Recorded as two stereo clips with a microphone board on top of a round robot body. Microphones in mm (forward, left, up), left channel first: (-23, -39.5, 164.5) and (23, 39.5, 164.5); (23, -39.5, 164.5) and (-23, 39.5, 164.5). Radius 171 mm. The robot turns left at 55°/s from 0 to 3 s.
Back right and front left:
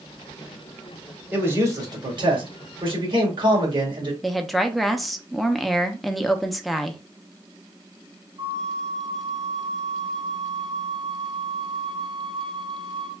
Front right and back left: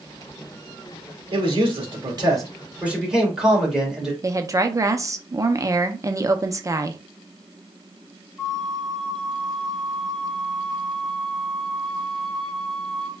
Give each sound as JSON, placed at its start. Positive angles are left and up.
{"t": 1.3, "sound": "a man speaking", "azimuth_deg": 130, "distance_m": 2.5}
{"t": 4.2, "sound": "a woman speaking", "azimuth_deg": 150, "distance_m": 0.9}
{"t": 8.4, "sound": "a flute", "azimuth_deg": 25, "distance_m": 1.3}